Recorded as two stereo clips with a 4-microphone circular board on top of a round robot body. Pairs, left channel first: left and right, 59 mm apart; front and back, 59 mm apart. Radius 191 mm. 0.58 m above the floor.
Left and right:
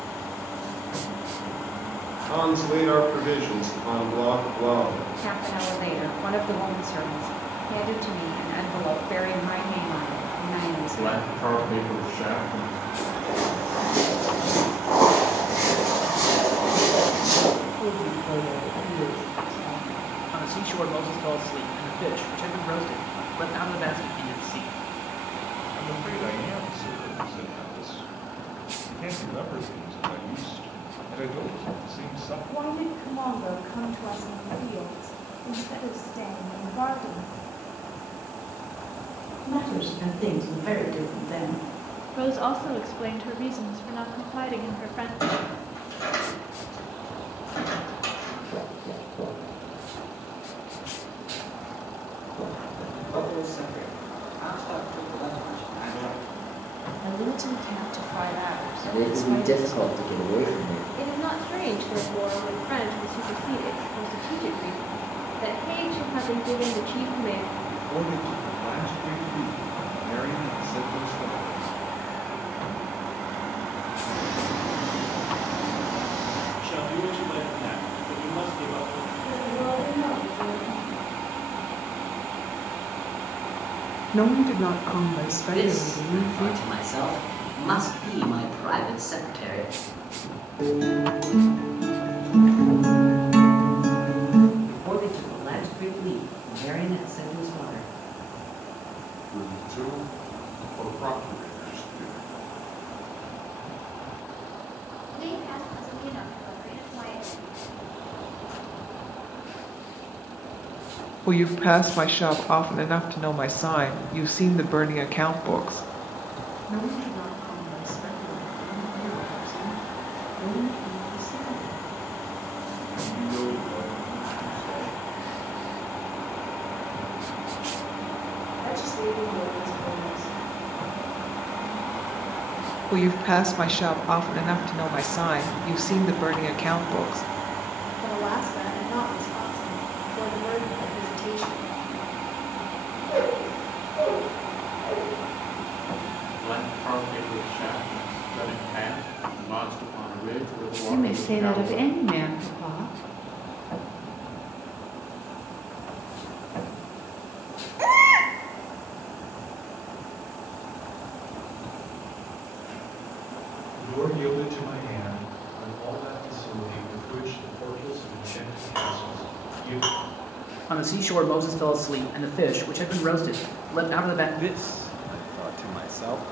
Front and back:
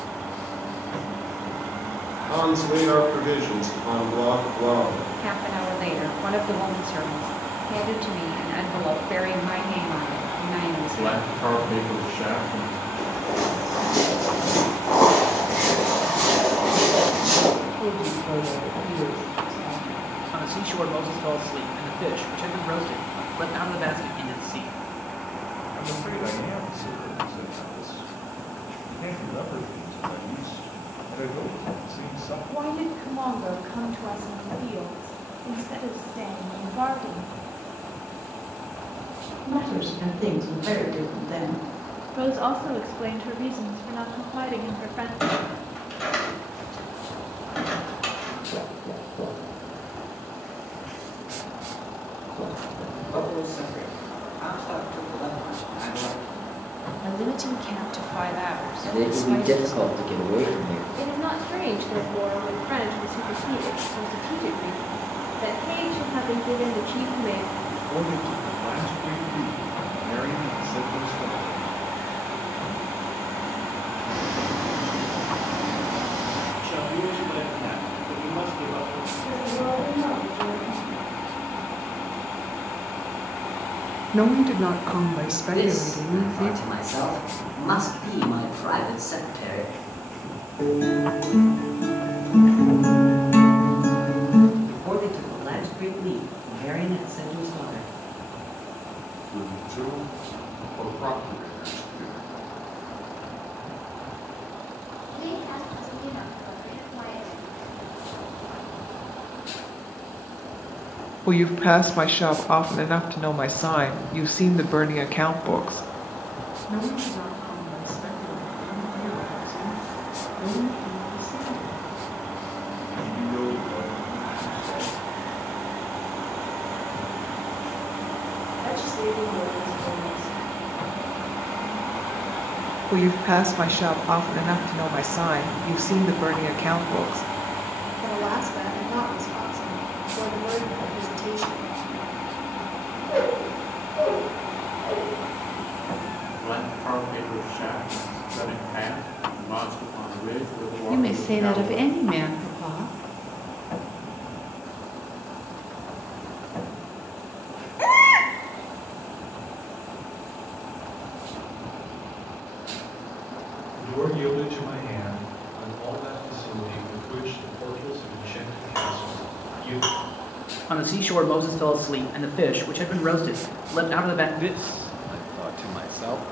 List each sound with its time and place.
2.3 s a man speaking: 155° right, 1.4 m
5.2 s a woman speaking: 120° left, 1.2 m
10.8 s a man speaking: 80° left, 1.5 m
13.0 s footsteps: 15° left, 1.9 m; by 17.5 s 105° left, 1.5 m
17.6 s a woman speaking: 95° left, 1.2 m
20.3 s a man speaking: 130° left, 0.9 m
25.8 s a man speaking: 10° right, 1.2 m
32.5 s a woman speaking: 120° left, 1.2 m
39.5 s a woman speaking: 160° left, 2.5 m
42.2 s a woman speaking: 170° left, 0.9 m
45.2 s a clunk: 80° left, 2 m
48.5 s knocking: 10° left, 3 m
53.1 s a man speaking: 60° left, 2.5 m
57.0 s a woman speaking: 90° right, 0.9 m
58.8 s a man speaking: 120° left, 1.1 m
61.0 s a woman speaking: 140° left, 1.2 m
67.6 s a man speaking: 130° left, 1.6 m
74.1 s footsteps: 160° left, 0.6 m; by 76.5 s 170° left, 2 m
76.6 s a man speaking: 160° right, 1.5 m
79.2 s a woman speaking: 50° left, 2.5 m
84.1 s a woman speaking: 110° left, 0.8 m
85.5 s a man speaking: 5° left, 2.5 m
90.6 s a guitar: 25° right, 1.4 m
94.6 s a man speaking: 135° right, 1.7 m
99.3 s a man speaking: 45° left, 3 m
105.1 s a woman speaking: 15° left, 2.5 m
111.3 s a woman speaking: 45° left, 0.6 m
116.7 s a woman speaking: 40° left, 1.3 m
122.9 s a man speaking: 50° left, 1.4 m
128.6 s a woman speaking: 120° left, 1.9 m
132.9 s a woman speaking: 160° left, 0.7 m
138.0 s a woman speaking: 150° left, 1.2 m
142.9 s a squeak: 70° left, 2 m
146.3 s a man speaking: 35° left, 1.7 m
150.9 s a woman speaking: 80° left, 1.0 m
157.8 s a baby crying: 50° right, 0.9 m
163.8 s a man speaking: 65° left, 2.5 m
168.8 s a clink: 35° left, 2.5 m
170.7 s a man speaking: 55° left, 0.8 m
174.4 s a man speaking: 125° right, 0.6 m